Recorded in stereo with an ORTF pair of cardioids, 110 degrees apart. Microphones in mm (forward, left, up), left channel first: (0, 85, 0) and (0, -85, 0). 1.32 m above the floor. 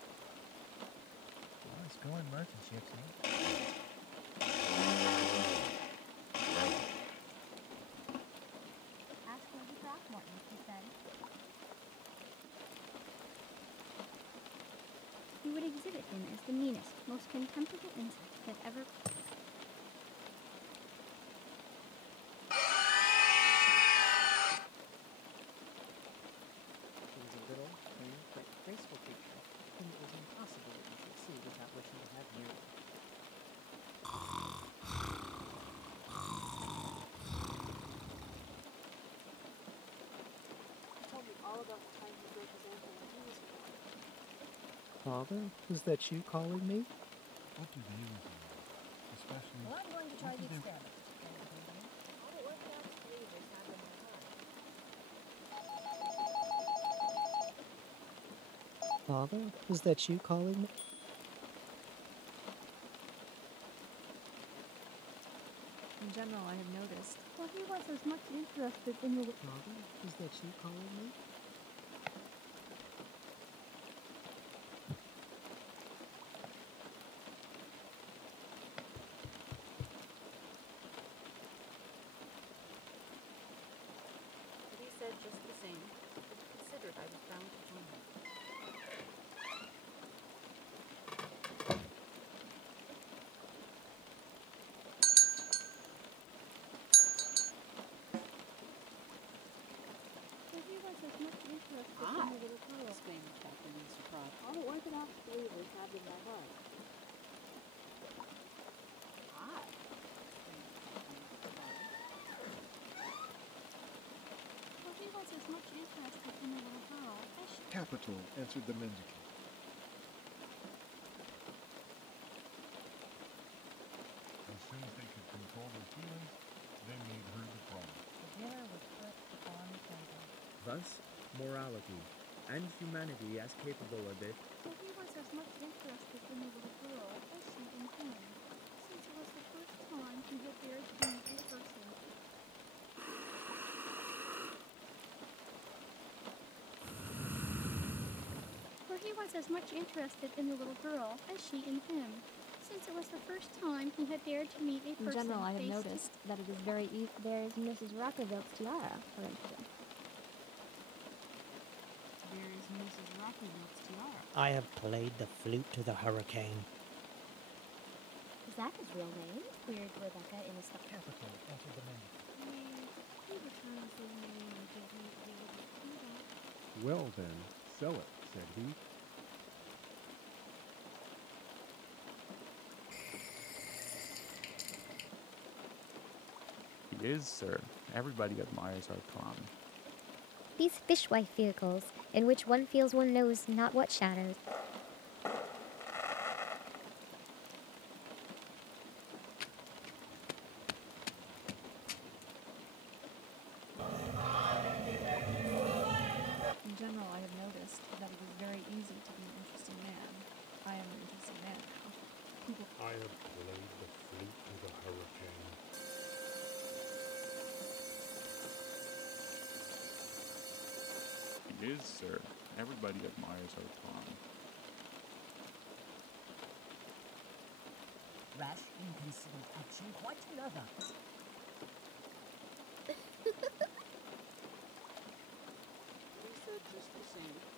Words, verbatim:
Well, it's going merchant ships, huh? Ask Lady Throckmorton, he said. He would exhibit him as the meanest, most contemptible insect that ever... He was a little, thin, but graceful creature, whom it was impossible that you should see without wishing to have near you. He told me all about the time he broke his ankle when he was born. Father, was that you calling me? What do they with you? Especially... Well, I'm going to try the experiment. All the Orthodox believers have them in mind. Father, was that you calling me? In general, I have noticed. Well, he was as much interested in the... Father, was that you calling me? Just the same, but considered I was bound to join him. So he was as much interested ah, in the little girl, exclaimed Captain in surprise. All the Orthodox believers have in my heart. Ah, exclaimed Captain in surprise. He was as much interested in the little girl as she... Capital, answered the mendicant. As soon as they could control their feelings, they made her the problem. The dinner was put on the table. Thus, morality, and humanity as capable of it... So he was as much interested in the little girl as she in him, since it was the first time he had dared to meet a person. He was as much interested in the little girl as she in him, since it was the first time he had dared to meet a person. In general, I have noticed that it is very easy. There's Missus Rockerville's tiara, for instance. There's Missus Rockerville's tiara. I have played the flute to the hurricane. Is that his real name? Queried Rebecca in a stop. Capital, answered the man. He returns his name and gives me the leave. Well then, sell it, said he. It is, sir. Everybody admires our Tom. These fishwife vehicles, in which one feels one knows not what shadows. In general, I have noticed that it is very easy to be an interesting man. I am an interesting man now. People... I have played the flute to the hurricane. It is, sir. Everybody admires our Tom. Rash, inconsiderate action, quite another. He said just the same,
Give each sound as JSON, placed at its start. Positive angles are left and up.
{"t": 1.6, "sound": "a man speaking", "azimuth_deg": 60}
{"t": 3.2, "sound": "a blender", "azimuth_deg": 65}
{"t": 9.3, "sound": "a woman speaking", "azimuth_deg": -15}
{"t": 15.4, "sound": "a woman speaking", "azimuth_deg": 0}
{"t": 19.1, "sound": "a dropped coin", "azimuth_deg": 5}
{"t": 22.5, "sound": "a scream", "azimuth_deg": 55}
{"t": 27.1, "sound": "a man speaking", "azimuth_deg": 55}
{"t": 34.0, "sound": "snoring", "azimuth_deg": 0}
{"t": 41.0, "sound": "a woman speaking", "azimuth_deg": 25}
{"t": 45.0, "sound": "a man speaking", "azimuth_deg": 10}
{"t": 47.6, "sound": "a man speaking", "azimuth_deg": 30}
{"t": 49.6, "sound": "a woman speaking", "azimuth_deg": 35}
{"t": 52.2, "sound": "a woman speaking", "azimuth_deg": -45}
{"t": 55.5, "sound": "a phone ringing", "azimuth_deg": 25}
{"t": 59.1, "sound": "a man speaking", "azimuth_deg": -35}
{"t": 60.8, "sound": "a bicycle bell", "azimuth_deg": 35}
{"t": 66.0, "sound": "a woman speaking", "azimuth_deg": -60}
{"t": 67.4, "sound": "a woman speaking", "azimuth_deg": -20}
{"t": 69.4, "sound": "a man speaking", "azimuth_deg": 25}
{"t": 72.1, "sound": "chopping", "azimuth_deg": -5}
{"t": 79.0, "sound": "knocking", "azimuth_deg": 50}
{"t": 84.7, "sound": "a woman speaking", "azimuth_deg": -15}
{"t": 88.2, "sound": "a squeak", "azimuth_deg": 5}
{"t": 95.0, "sound": "a bell", "azimuth_deg": -60}
{"t": 98.1, "sound": "a snare drum", "azimuth_deg": -60}
{"t": 100.5, "sound": "a woman speaking", "azimuth_deg": -45}
{"t": 102.0, "sound": "a woman speaking", "azimuth_deg": -40}
{"t": 104.4, "sound": "a woman speaking", "azimuth_deg": 35}
{"t": 109.3, "sound": "a woman speaking", "azimuth_deg": -10}
{"t": 111.4, "sound": "a squeak", "azimuth_deg": 30}
{"t": 114.8, "sound": "a woman speaking", "azimuth_deg": 35}
{"t": 117.7, "sound": "a man speaking", "azimuth_deg": 5}
{"t": 124.5, "sound": "a man speaking", "azimuth_deg": 0}
{"t": 128.2, "sound": "a woman speaking", "azimuth_deg": -10}
{"t": 130.6, "sound": "a man speaking", "azimuth_deg": 15}
{"t": 134.7, "sound": "a woman speaking", "azimuth_deg": -20}
{"t": 141.0, "sound": "breaking glass", "azimuth_deg": -15}
{"t": 143.0, "sound": "breathing", "azimuth_deg": -10}
{"t": 148.9, "sound": "a woman speaking", "azimuth_deg": -5}
{"t": 155.0, "sound": "a woman speaking", "azimuth_deg": 30}
{"t": 157.2, "sound": "a woman speaking", "azimuth_deg": -25}
{"t": 162.2, "sound": "a woman speaking", "azimuth_deg": 45}
{"t": 164.3, "sound": "a man speaking", "azimuth_deg": -40}
{"t": 168.5, "sound": "a woman speaking", "azimuth_deg": -15}
{"t": 170.9, "sound": "a man speaking", "azimuth_deg": -10}
{"t": 172.4, "sound": "a woman speaking", "azimuth_deg": 45}
{"t": 176.8, "sound": "a man speaking", "azimuth_deg": -60}
{"t": 182.9, "sound": "a running tap", "azimuth_deg": 55}
{"t": 186.9, "sound": "a man speaking", "azimuth_deg": 20}
{"t": 190.6, "sound": "a woman speaking", "azimuth_deg": 55}
{"t": 194.5, "sound": "a pop", "azimuth_deg": 15}
{"t": 199.4, "sound": "footsteps", "azimuth_deg": 60}
{"t": 203.8, "sound": "singing", "azimuth_deg": -45}
{"t": 206.6, "sound": "a woman speaking", "azimuth_deg": -45}
{"t": 212.8, "sound": "a man speaking", "azimuth_deg": 50}
{"t": 215.7, "sound": "an alarm", "azimuth_deg": -25}
{"t": 221.5, "sound": "a man speaking", "azimuth_deg": 70}
{"t": 228.3, "sound": "a man speaking", "azimuth_deg": -15}
{"t": 230.8, "sound": "a clink", "azimuth_deg": 70}
{"t": 232.9, "sound": "a giggle", "azimuth_deg": -50}
{"t": 236.1, "sound": "a woman speaking", "azimuth_deg": -25}